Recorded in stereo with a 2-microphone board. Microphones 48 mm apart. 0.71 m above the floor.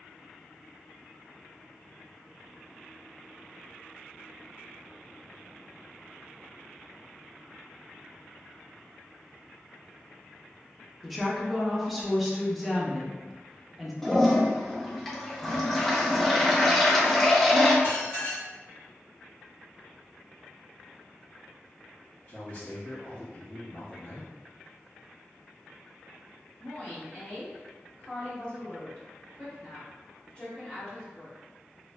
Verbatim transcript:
The tracker got off his horse to examine it, and shall we stay here all the evening and all the night? Moin, eh? Carly was alert. Quick now. Jerking out his word.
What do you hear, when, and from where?
11.0 s a woman speaking: centre (ahead or behind), 0.6 m
14.0 s a toilet flushing: 10° left (ahead or behind), 0.5 m
17.8 s dishes clattering: 60° left (ahead or behind), 1.2 m
22.3 s a man speaking: 30° left (ahead or behind), 1.4 m
26.6 s a woman speaking: 30° left (ahead or behind), 1.1 m